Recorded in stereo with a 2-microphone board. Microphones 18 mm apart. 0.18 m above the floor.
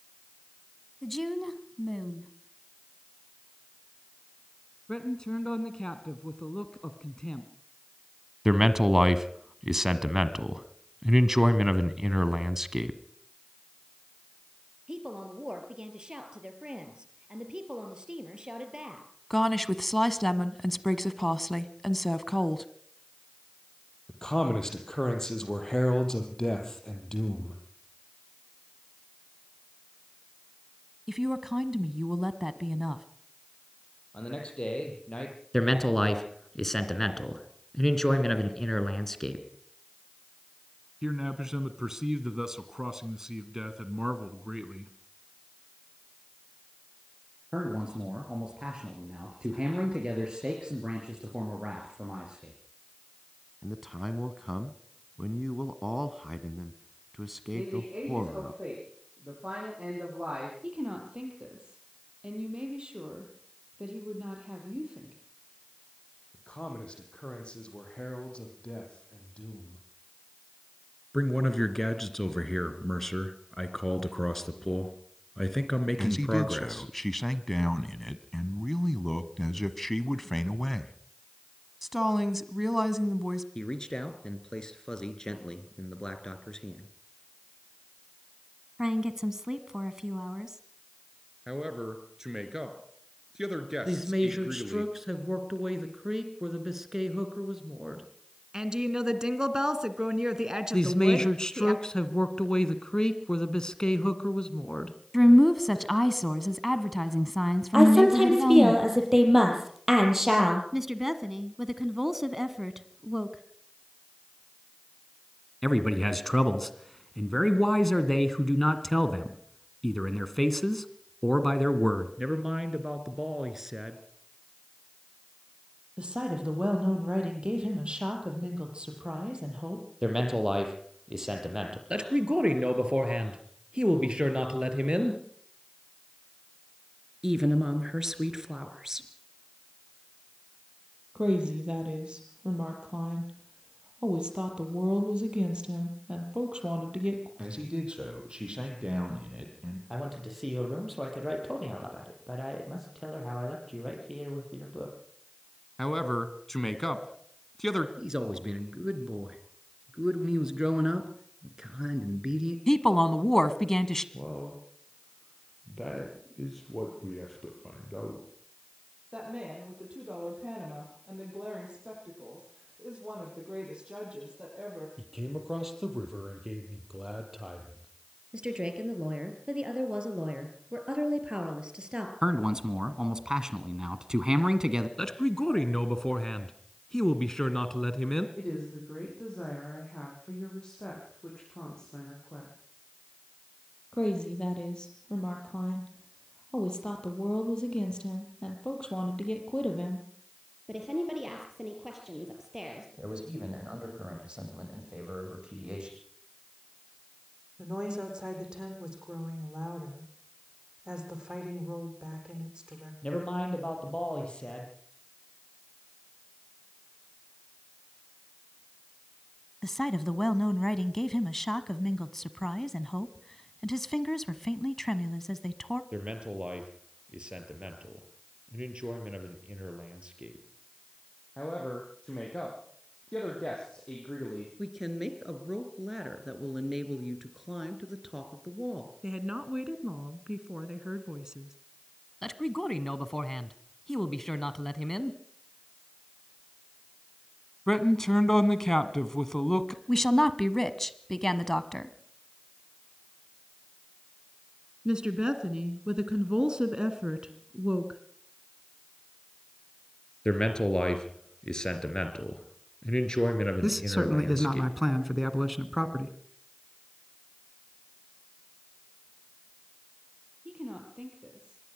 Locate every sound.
1.0 s a woman speaking: 10° left (ahead or behind), 1.7 m
4.9 s a man speaking: 45° left (ahead or behind), 1.4 m
8.4 s a man speaking: 20° right (ahead or behind), 1.3 m
14.9 s a woman speaking: 55° right (ahead or behind), 4 m
19.3 s a woman speaking: 5° left (ahead or behind), 1.1 m
24.1 s a man speaking: 30° left (ahead or behind), 4.5 m
31.1 s a woman speaking: 15° right (ahead or behind), 1.1 m
34.1 s a man speaking: 75° left (ahead or behind), 6.5 m
35.5 s a man speaking: 20° left (ahead or behind), 2.5 m
41.0 s a man speaking: 30° right (ahead or behind), 1.4 m
47.5 s a man speaking: 55° right (ahead or behind), 4 m
53.6 s a man speaking: 10° right (ahead or behind), 1.1 m
57.5 s a man speaking: 75° right (ahead or behind), 8 m
60.6 s a woman speaking: 65° right (ahead or behind), 6.5 m
66.3 s a man speaking: 80° left, 6.5 m
71.1 s a man speaking: 15° left (ahead or behind), 2.5 m
76.0 s a man speaking: 15° left (ahead or behind), 1.1 m
81.8 s a woman speaking: 10° right (ahead or behind), 1.7 m
83.5 s a man speaking: 45° left (ahead or behind), 3 m
88.8 s a woman speaking: 30° right (ahead or behind), 1.5 m
91.5 s a man speaking: 30° right (ahead or behind), 3 m
93.8 s a man speaking: 20° right (ahead or behind), 3 m
98.5 s a woman speaking: 35° right (ahead or behind), 2 m
100.7 s a man speaking: 45° left (ahead or behind), 2.0 m
105.1 s a woman speaking: centre (ahead or behind), 1.5 m
107.7 s a woman speaking: 15° right (ahead or behind), 6 m
110.7 s a woman speaking: 15° right (ahead or behind), 1.5 m
115.6 s a man speaking: 10° left (ahead or behind), 2 m
122.2 s a man speaking: 20° right (ahead or behind), 2.5 m
126.0 s a woman speaking: 70° right (ahead or behind), 6.5 m
130.0 s a man speaking: 30° right (ahead or behind), 5 m
131.9 s a man speaking: 65° right (ahead or behind), 4 m
137.2 s a woman speaking: 25° right (ahead or behind), 3.5 m
141.2 s a woman speaking: 65° right (ahead or behind), 5.5 m
147.4 s a man speaking: 75° right (ahead or behind), 6.5 m
149.9 s a man speaking: centre (ahead or behind), 5.5 m
155.8 s a man speaking: 15° left (ahead or behind), 2 m
158.0 s a man speaking: 40° right (ahead or behind), 3 m
162.7 s a woman speaking: 25° left (ahead or behind), 1.4 m
164.1 s a man speaking: 5° left (ahead or behind), 4.5 m
169.1 s a woman speaking: 75° right (ahead or behind), 8 m
175.0 s a man speaking: 15° right (ahead or behind), 4.5 m
178.3 s a woman speaking: 65° right (ahead or behind), 4.5 m
182.2 s a man speaking: 40° right (ahead or behind), 1.6 m
185.0 s a man speaking: 30° left (ahead or behind), 1.7 m
188.4 s a woman speaking: 50° left (ahead or behind), 8 m
193.9 s a woman speaking: 55° left (ahead or behind), 5 m
200.7 s a woman speaking: 20° right (ahead or behind), 3.5 m
203.0 s a man speaking: 65° right (ahead or behind), 9 m
207.6 s a woman speaking: 55° right (ahead or behind), 8 m
213.0 s a man speaking: 75° left (ahead or behind), 7 m
219.6 s a woman speaking: 20° left (ahead or behind), 1.1 m
225.9 s a man speaking: 70° right (ahead or behind), 4 m
231.4 s a man speaking: 60° left (ahead or behind), 5.5 m
234.6 s a woman speaking: 10° right (ahead or behind), 3.5 m
239.0 s a woman speaking: 40° right (ahead or behind), 2 m
242.2 s a man speaking: 20° left (ahead or behind), 1.2 m
247.7 s a man speaking: 25° left (ahead or behind), 1.5 m
249.9 s a woman speaking: 20° left (ahead or behind), 1.2 m
254.8 s a woman speaking: 50° right (ahead or behind), 1.8 m
260.2 s a man speaking: 45° left (ahead or behind), 3.5 m
263.6 s a man speaking: centre (ahead or behind), 2 m
270.4 s a woman speaking: 75° right (ahead or behind), 5.5 m